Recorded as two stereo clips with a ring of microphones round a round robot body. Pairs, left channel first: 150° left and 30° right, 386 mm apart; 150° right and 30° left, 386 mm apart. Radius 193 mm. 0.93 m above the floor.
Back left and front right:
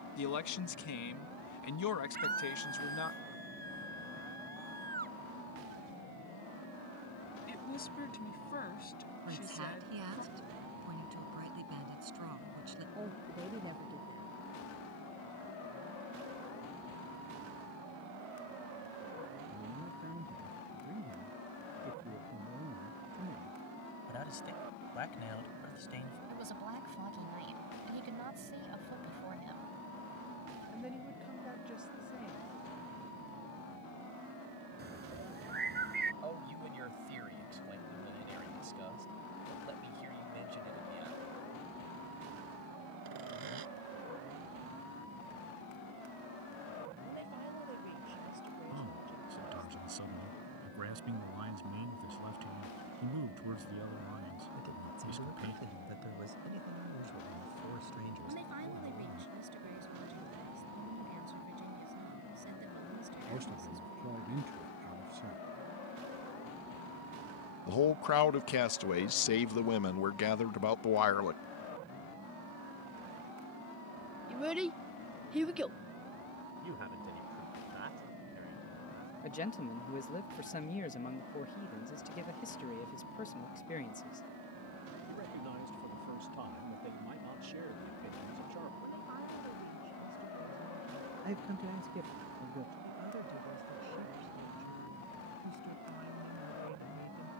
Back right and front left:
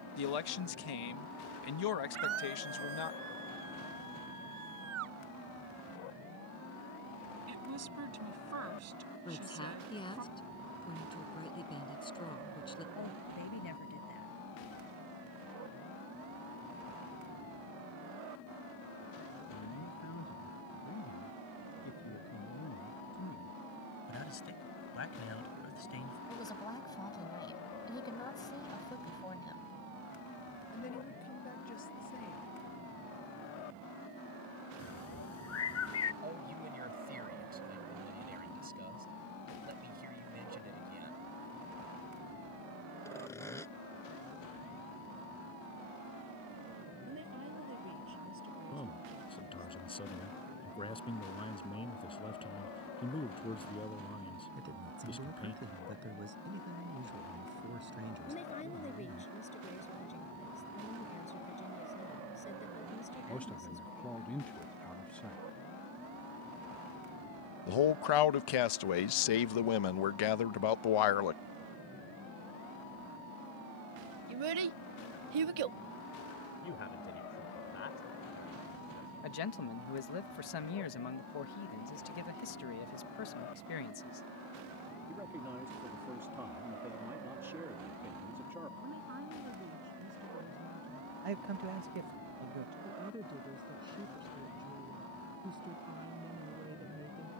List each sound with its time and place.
0.2 s a man speaking: 170° right
2.1 s a scream: 40° left
7.5 s a woman speaking: 80° left
9.2 s a woman speaking: 70° right
12.9 s a woman speaking: 110° right
19.5 s a man speaking: 100° right
24.1 s a man speaking: 155° left
26.3 s a woman speaking: 70° right
30.7 s a woman speaking: 115° right
34.8 s a bird: 95° right
36.2 s a man speaking: 40° right
43.0 s sawing: 65° right
47.0 s a woman speaking: 30° right
48.7 s a man speaking: 75° right
54.5 s a man speaking: 35° right
58.2 s a woman speaking: 75° right
63.3 s a man speaking: 65° right
67.7 s a man speaking: 170° right
74.3 s a child speaking: 60° left
76.6 s a man speaking: 90° right
79.2 s a man speaking: 140° right
85.1 s a man speaking: 55° right
88.8 s a woman speaking: 30° right
91.2 s a man speaking: 35° left
92.8 s a woman speaking: 50° right